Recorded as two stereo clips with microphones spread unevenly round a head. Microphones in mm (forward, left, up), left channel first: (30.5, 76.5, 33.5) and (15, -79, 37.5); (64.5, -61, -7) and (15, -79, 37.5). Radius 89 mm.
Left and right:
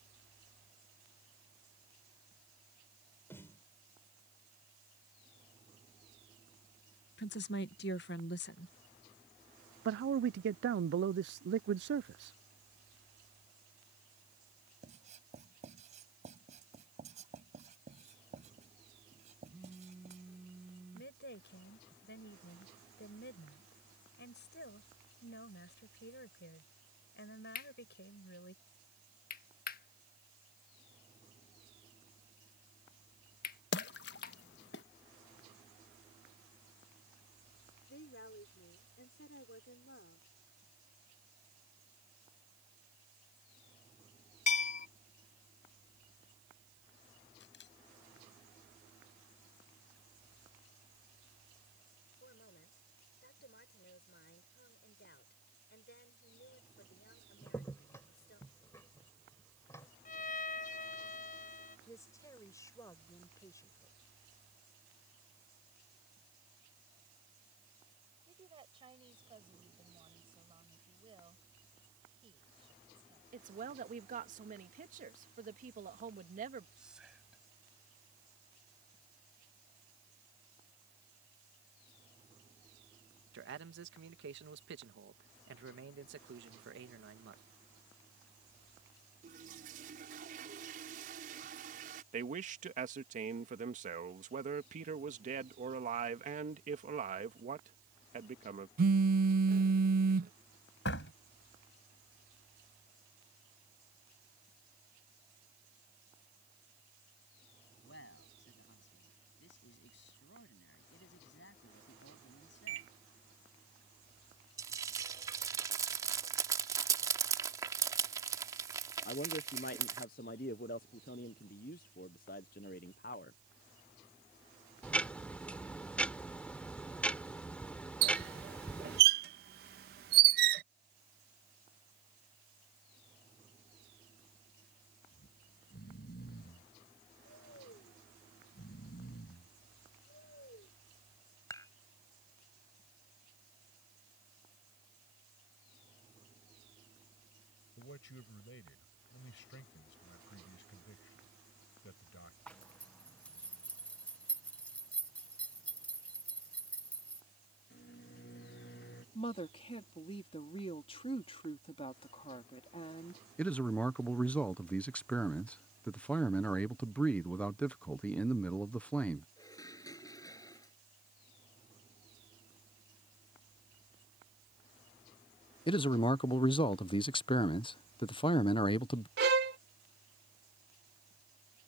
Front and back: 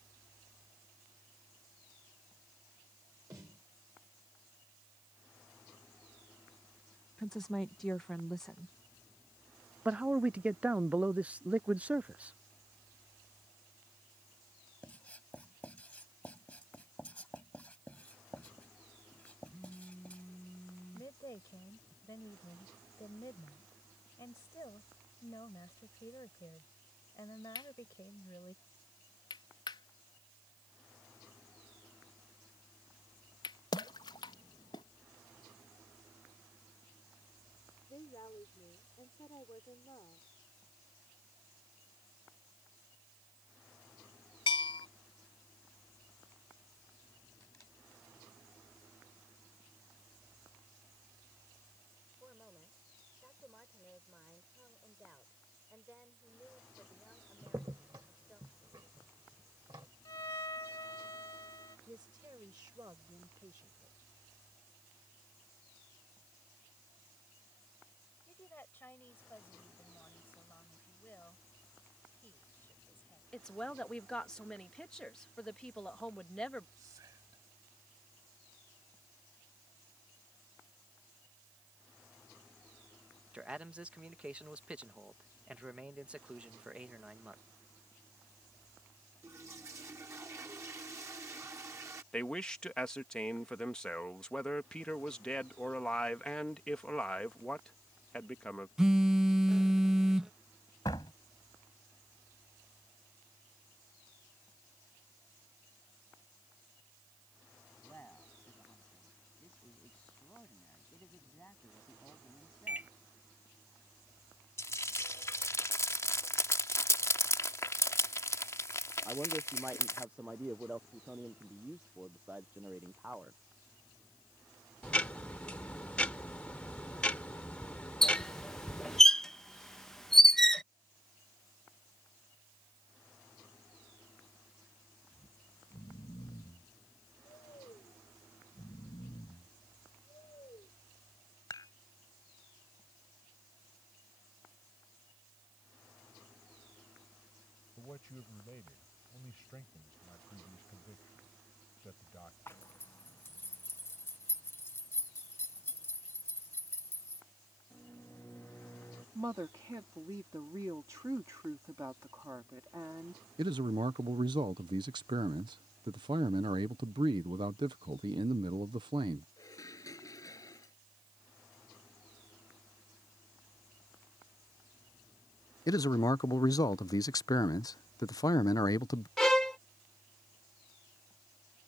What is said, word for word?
Princess, my dear friend, listen. But how are we to get down below this liquid surface? Midday came, then evening, then midnight, and still no Master Peter appeared, and the matter became really... They rallied me and said I was in love. For a moment, Doctor Martineau's mind hung in doubt, and then he knew it for the young American of Stone. Miss Terry shrugged impatiently. Give you that Chinese puzzle you've been wanting so long, if you will. He shook his head. It's well that we've got so many pictures, for the people at home would never... Mister Adams's communication was pigeonholed and remained in seclusion for eight or nine months. They wished to ascertain for themselves whether Peter was dead or alive, and if alive, what had become of... Well, said the huntsman, this is extraordinary. It is exactly what the old woman said. I wonder if you might have some idea of what else plutonium can be used for besides generating power. What you have related only strengthens my previous conviction, said the doctor. Mother can't believe the real true truth about the carpet, and... It is a remarkable result of these experiments that the firemen are able to breathe without difficulty in the middle of the flame. It is a remarkable result of these experiments that the firemen are able to...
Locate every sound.
3.3 s a snare drum: 165° left
7.2 s a woman speaking: 110° left
9.8 s a man speaking: 85° right
14.8 s writing: 50° right
19.5 s a phone buzzing: 175° right
20.9 s a woman speaking: 70° left
27.6 s cutlery clinking: 55° left
33.7 s a splash: 75° left
37.9 s a woman speaking: 75° left
44.5 s a bell: 50° left
47.4 s a camera shutter: 110° left
52.2 s a woman speaking: 120° left
57.4 s a crack: 160° left
60.0 s a violin: 45° left
61.9 s a woman speaking: 160° left
68.3 s a woman speaking: 35° right
73.3 s a woman speaking: 55° right
76.8 s whispering: straight behind
83.3 s a man speaking: 90° right
89.2 s a toilet flushing: 140° right
92.1 s a man speaking: 55° right
98.8 s a phone buzzing: 65° right
100.8 s a door slam: 75° left
107.8 s a man speaking: 105° left
112.7 s a microwave: 110° right
114.6 s frying: 25° right
119.0 s a man speaking: 125° left
124.8 s ticking: 165° left
128.0 s a squeak: 100° right
135.1 s snoring: 55° left
141.5 s dishes clattering: 15° left
147.8 s a man speaking: 105° left
152.5 s a zipper: 5° left
157.7 s a microwave: 115° left
159.2 s a woman speaking: 145° left
163.4 s a man speaking: 165° left
169.4 s dishes clattering: 15° left
175.7 s a man speaking: 25° left
179.2 s a violin: 90° right